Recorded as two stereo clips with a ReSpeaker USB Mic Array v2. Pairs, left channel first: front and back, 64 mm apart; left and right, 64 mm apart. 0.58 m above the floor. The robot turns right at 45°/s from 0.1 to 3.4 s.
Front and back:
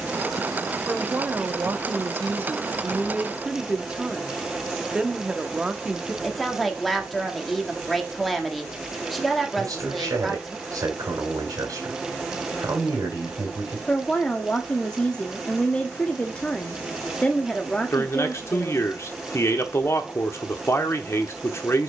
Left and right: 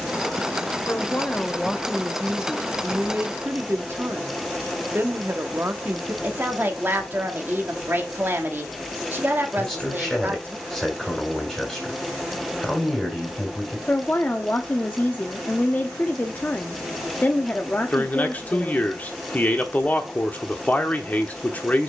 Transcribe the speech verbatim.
For a while, walking was easy, and we made pretty good time. Then we had a rocking... It sounds like laughter on the eve of great calamity. She got up restlessly. Mister Shedd, said Colonel Winchester, how near do you think we could... For a while, walking was easy, and we made pretty good time. Then we had a rocking... During the next two years, he ate up the law course with a fiery haste which raised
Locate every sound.
0.9 s a woman speaking: 130° left, 0.7 m; by 6.1 s 115° right, 0.7 m
6.2 s a woman speaking: 90° right, 1.2 m
9.6 s a man speaking: 175° left, 3 m
13.9 s a woman speaking: 55° left, 0.7 m
17.9 s a man speaking: 30° left, 1.0 m